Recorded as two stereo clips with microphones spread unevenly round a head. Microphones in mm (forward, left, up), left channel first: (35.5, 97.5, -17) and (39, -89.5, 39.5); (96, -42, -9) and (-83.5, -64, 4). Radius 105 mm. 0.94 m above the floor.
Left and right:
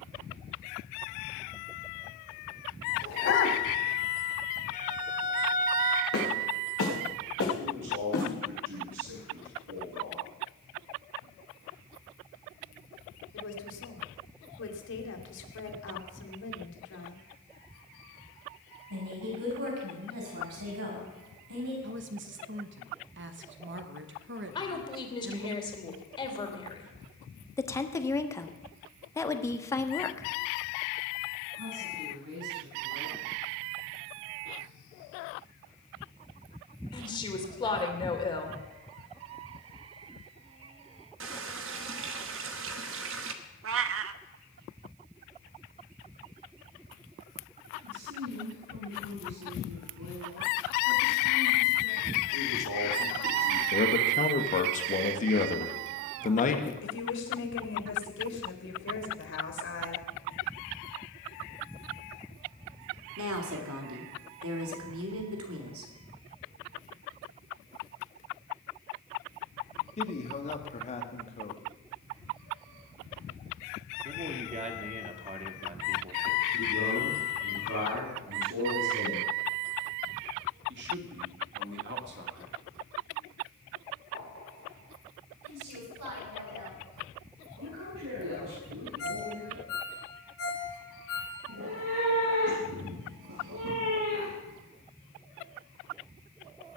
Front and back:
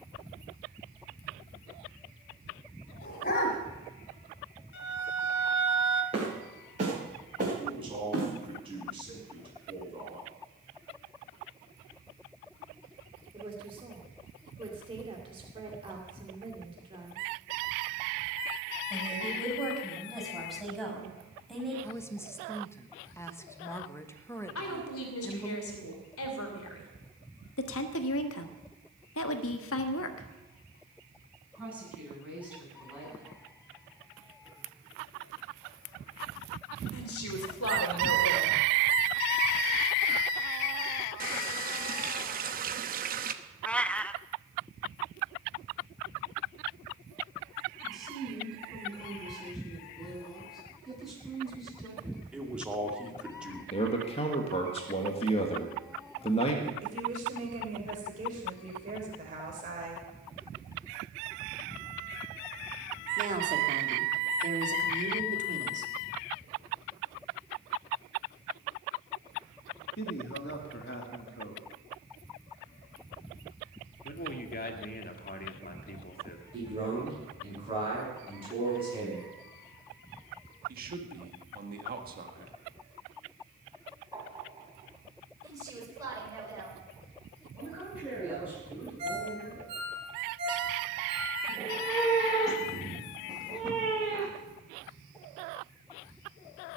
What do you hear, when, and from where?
3.0 s a dog barking: 60° left, 2.0 m
4.7 s a violin: 35° left, 1.5 m
6.1 s footsteps: 120° left, 5 m; by 8.3 s 135° left, 5 m
7.6 s a man speaking: 110° right, 8.5 m
13.3 s a woman speaking: 115° left, 2.5 m
18.9 s a woman speaking: 85° right, 5.5 m
21.8 s a woman speaking: 65° right, 1.3 m
24.6 s a woman speaking: 25° left, 3 m
27.6 s a woman speaking: 20° left, 1.3 m
31.5 s a woman speaking: 90° right, 9.5 m
36.9 s a woman speaking: 25° left, 2.5 m
41.2 s a running tap: 130° right, 1.0 m
43.6 s a cat meowing: 80° right, 0.6 m
47.8 s a woman speaking: 85° right, 9.5 m
52.3 s a man speaking: 90° right, 2.5 m
53.7 s a man speaking: 65° left, 1.6 m
56.8 s a woman speaking: 125° left, 3 m
63.2 s a woman speaking: 125° right, 2.5 m
70.0 s a man speaking: 45° left, 2 m
74.0 s a man speaking: 30° right, 1.9 m
76.5 s a man speaking: 110° right, 9 m
80.7 s a man speaking: 135° right, 1.9 m
84.1 s tapping: 105° right, 3 m
85.4 s a woman speaking: 100° right, 4.5 m
87.6 s a man speaking: 90° right, 8.5 m
89.0 s a ringtone: 125° left, 5.5 m
91.4 s a cat meowing: 85° right, 9.5 m